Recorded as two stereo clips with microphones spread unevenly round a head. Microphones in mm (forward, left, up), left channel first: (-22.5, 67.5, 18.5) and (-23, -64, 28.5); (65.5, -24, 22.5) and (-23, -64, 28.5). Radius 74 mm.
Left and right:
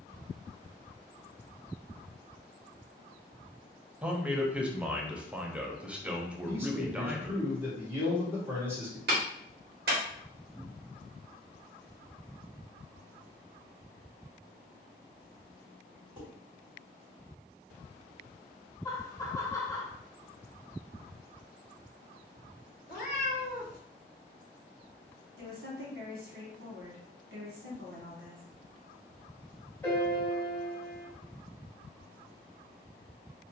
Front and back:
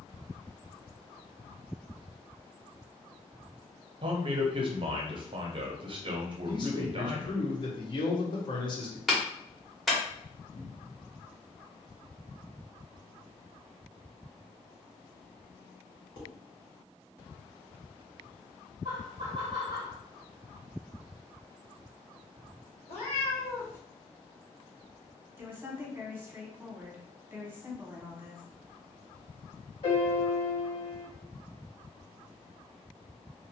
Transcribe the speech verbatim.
Tom made up his mind to find out if the stones were These really figures diamond. prove that the yield of the furnace is... There was something very straightforward, very simple in all this.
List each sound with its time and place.
4.0 s a man speaking: 175° right, 0.7 m
6.5 s a man speaking: 15° right, 1.1 m
9.1 s a clap: 65° right, 1.1 m
10.6 s a cupboard door: 5° left, 0.7 m
16.2 s dishes clattering: 10° right, 1.5 m
18.9 s laughter: 155° left, 0.9 m
22.9 s a cat meowing: 55° left, 1.2 m
25.4 s a woman speaking: 85° right, 1.1 m
29.8 s a piano: 10° left, 1.4 m